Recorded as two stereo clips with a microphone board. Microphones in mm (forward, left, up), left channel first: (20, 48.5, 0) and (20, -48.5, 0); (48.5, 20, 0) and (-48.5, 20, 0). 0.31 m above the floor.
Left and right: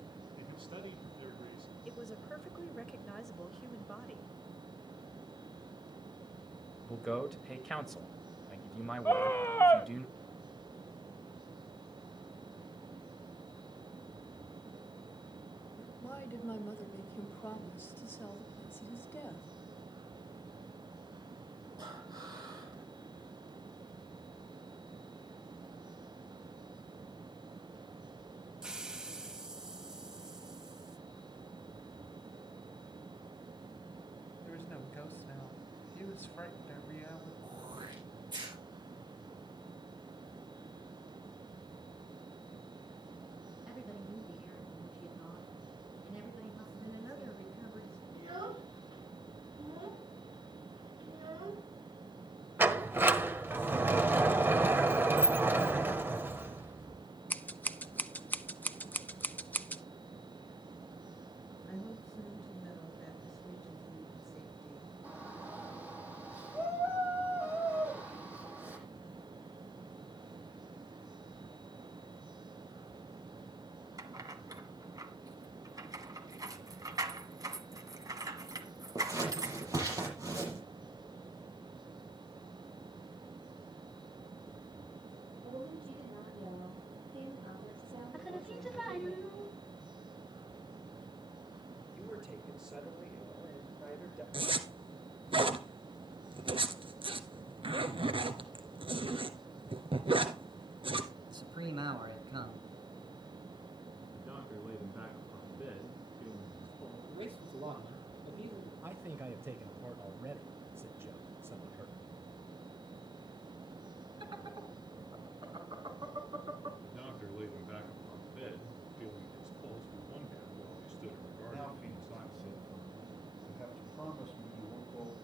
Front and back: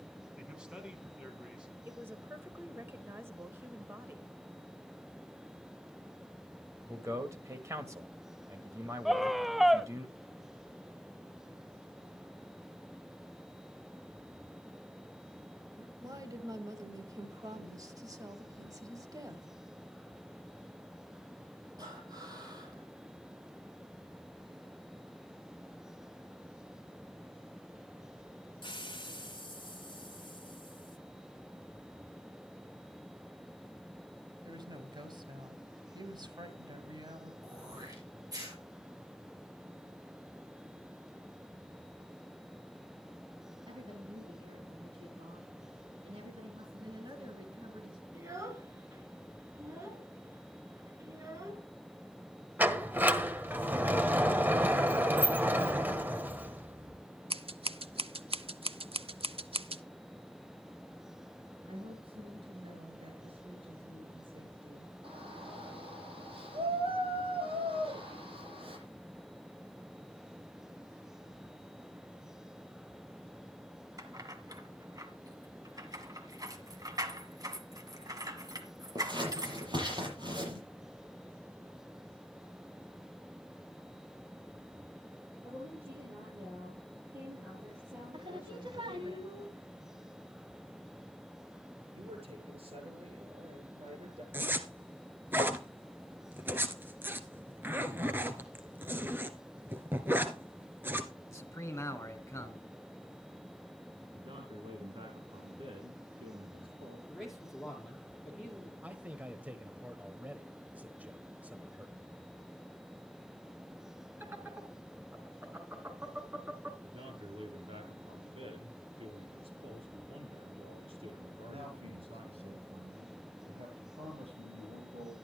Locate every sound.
0.4 s a man speaking: 100° right, 3.5 m
1.9 s a woman speaking: 175° left, 1.3 m
6.9 s a man speaking: 175° left, 1.7 m
9.1 s a scream: 95° left, 1.0 m
15.8 s a woman speaking: 145° left, 1.9 m
21.8 s breathing: 135° right, 5.5 m
28.6 s a hiss: 10° right, 1.2 m
34.4 s a woman speaking: 155° left, 2.5 m
37.4 s throat clearing: 130° right, 4.5 m
43.7 s a woman speaking: 170° right, 4 m
46.8 s a woman speaking: 145° right, 4 m
48.1 s a child speaking: 125° right, 3 m
52.6 s a sliding door: 130° right, 1.4 m
57.3 s scissors: 160° left, 0.6 m
61.6 s a woman speaking: 175° left, 4.5 m
65.0 s a shout: 160° right, 9 m
74.0 s keys jangling: 135° right, 1.9 m
79.0 s scissors: 140° right, 8 m
85.4 s a woman speaking: 115° right, 6.5 m
88.1 s singing: 175° left, 2 m
91.9 s a man speaking: 175° right, 8 m
94.3 s a zipper: 110° right, 1.4 m
101.3 s a man speaking: 60° right, 3 m
104.1 s a man speaking: 160° right, 3 m
107.1 s a man speaking: 95° right, 6.5 m
108.8 s a man speaking: 120° right, 1.0 m
114.2 s laughter: 115° right, 4 m
116.8 s a man speaking: 170° right, 5.5 m
121.5 s a man speaking: straight behind, 8 m